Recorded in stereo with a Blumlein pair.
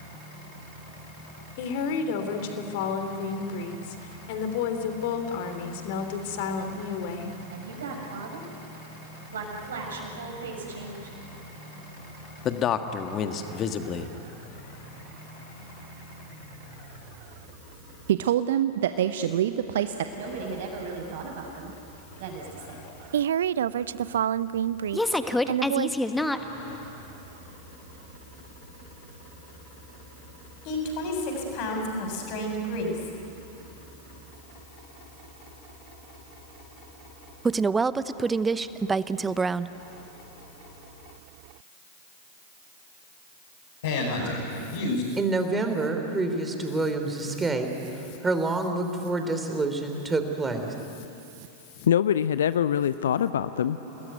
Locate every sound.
1.6 s a woman speaking: 50° left, 3.5 m
7.5 s a woman speaking: 65° right, 7 m
12.4 s a man speaking: 30° left, 1.8 m
18.1 s a woman speaking: 60° right, 0.8 m
20.1 s a woman speaking: 50° right, 7 m
23.1 s a woman speaking: 65° right, 0.6 m
24.9 s a woman speaking: 5° left, 1.5 m
30.6 s a woman speaking: 45° left, 7 m
37.5 s a woman speaking: 15° right, 0.8 m
43.8 s a man speaking: 60° left, 6 m
45.2 s a woman speaking: 15° right, 3.5 m
51.9 s a woman speaking: 65° left, 0.5 m